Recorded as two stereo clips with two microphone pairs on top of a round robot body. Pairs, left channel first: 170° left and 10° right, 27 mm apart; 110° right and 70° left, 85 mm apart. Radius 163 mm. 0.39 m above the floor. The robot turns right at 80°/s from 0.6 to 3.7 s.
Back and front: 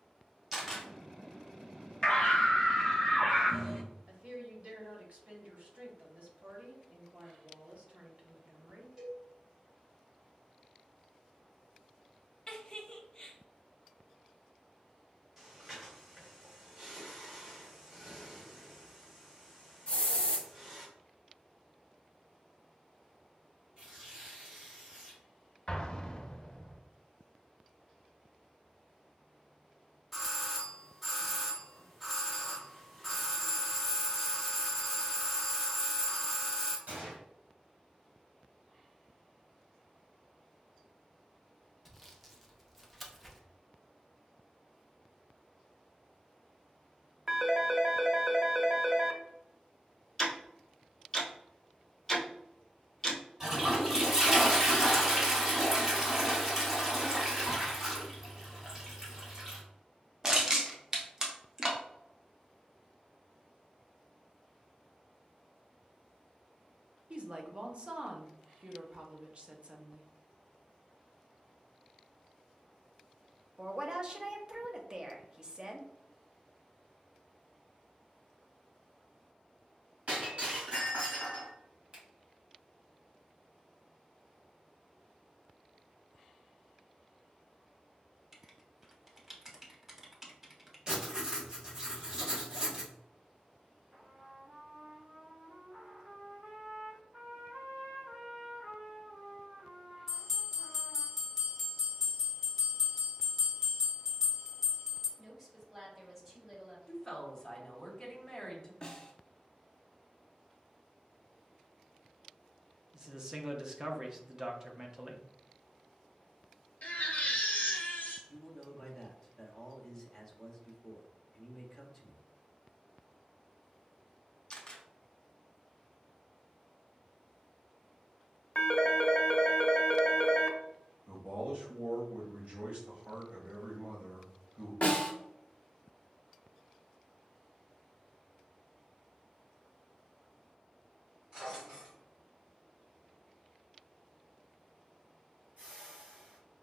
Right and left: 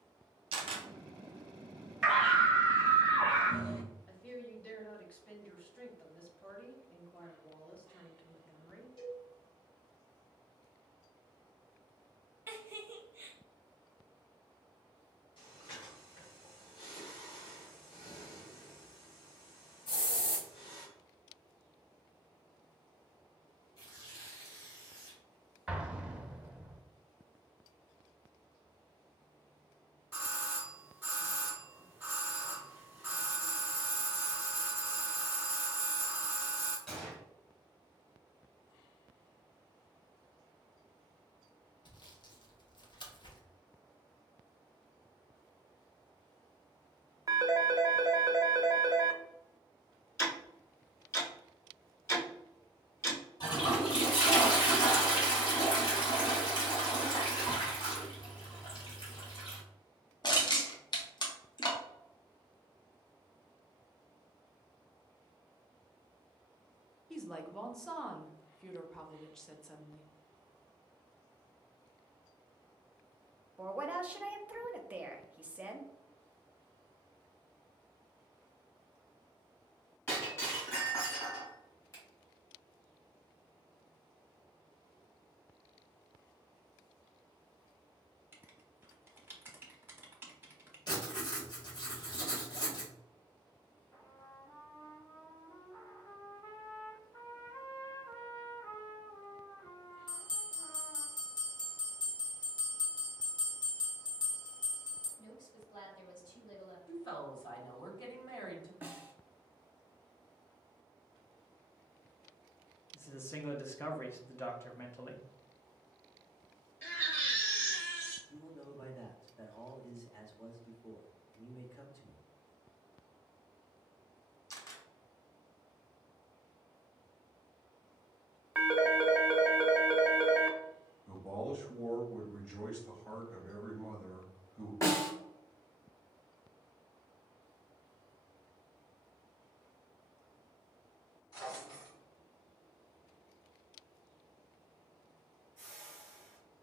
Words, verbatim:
I fear you dare not expend your strength on this party, inquired Wallace, turning to Montgomery. He's like Von Sohn, Fyodor Pavlovich said suddenly. Or what else should I have thrown it there, he said. Glad there was too little of you fellows I know we're getting married. This is a single discovery, said the doctor mentally. You will know by that that all is as was before, and you may come to me. To abolish war would rejoice the heart of every mother who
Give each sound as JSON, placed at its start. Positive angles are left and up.
{"t": 0.5, "sound": "a camera shutter", "azimuth_deg": 65, "distance_m": 0.6}
{"t": 2.0, "sound": "a scream", "azimuth_deg": 145, "distance_m": 1.8}
{"t": 4.1, "sound": "a woman speaking", "azimuth_deg": -30, "distance_m": 1.2}
{"t": 9.0, "sound": "a cowbell", "azimuth_deg": -75, "distance_m": 0.6}
{"t": 12.5, "sound": "a giggle", "azimuth_deg": 125, "distance_m": 0.8}
{"t": 15.4, "sound": "breathing", "azimuth_deg": -90, "distance_m": 1.6}
{"t": 19.9, "sound": "a hiss", "azimuth_deg": -140, "distance_m": 0.7}
{"t": 23.8, "sound": "tearing paper", "azimuth_deg": -65, "distance_m": 1.3}
{"t": 25.7, "sound": "an explosion", "azimuth_deg": 135, "distance_m": 0.8}
{"t": 30.1, "sound": "a doorbell", "azimuth_deg": 90, "distance_m": 1.5}
{"t": 36.9, "sound": "a gunshot", "azimuth_deg": -25, "distance_m": 1.2}
{"t": 41.9, "sound": "sawing", "azimuth_deg": -105, "distance_m": 0.9}
{"t": 47.3, "sound": "a phone ringing", "azimuth_deg": 65, "distance_m": 0.7}
{"t": 50.2, "sound": "ticking", "azimuth_deg": -140, "distance_m": 1.4}
{"t": 53.4, "sound": "a toilet flushing", "azimuth_deg": -85, "distance_m": 2.0}
{"t": 60.2, "sound": "crushing", "azimuth_deg": -80, "distance_m": 0.8}
{"t": 67.1, "sound": "a woman speaking", "azimuth_deg": -15, "distance_m": 0.8}
{"t": 73.6, "sound": "a woman speaking", "azimuth_deg": 35, "distance_m": 0.8}
{"t": 80.1, "sound": "breaking glass", "azimuth_deg": -45, "distance_m": 1.9}
{"t": 81.9, "sound": "a finger snap", "azimuth_deg": -60, "distance_m": 1.6}
{"t": 88.3, "sound": "writing", "azimuth_deg": 70, "distance_m": 1.1}
{"t": 90.9, "sound": "writing", "azimuth_deg": -75, "distance_m": 1.4}
{"t": 93.9, "sound": "a trumpet", "azimuth_deg": -70, "distance_m": 2.0}
{"t": 100.1, "sound": "a bell", "azimuth_deg": -95, "distance_m": 1.4}
{"t": 105.2, "sound": "a woman speaking", "azimuth_deg": -95, "distance_m": 1.6}
{"t": 106.9, "sound": "a woman speaking", "azimuth_deg": -130, "distance_m": 1.3}
{"t": 108.8, "sound": "a snare drum", "azimuth_deg": 130, "distance_m": 0.9}
{"t": 112.9, "sound": "a man speaking", "azimuth_deg": -65, "distance_m": 0.8}
{"t": 116.8, "sound": "a baby crying", "azimuth_deg": 180, "distance_m": 0.8}
{"t": 118.3, "sound": "a man speaking", "azimuth_deg": -150, "distance_m": 1.3}
{"t": 124.5, "sound": "a camera shutter", "azimuth_deg": -155, "distance_m": 1.0}
{"t": 128.6, "sound": "a phone ringing", "azimuth_deg": 140, "distance_m": 0.7}
{"t": 131.1, "sound": "a man speaking", "azimuth_deg": -20, "distance_m": 1.2}
{"t": 134.8, "sound": "a snare drum", "azimuth_deg": -165, "distance_m": 1.0}
{"t": 141.3, "sound": "a drawer", "azimuth_deg": -65, "distance_m": 1.8}
{"t": 145.6, "sound": "a whoosh", "azimuth_deg": -35, "distance_m": 1.8}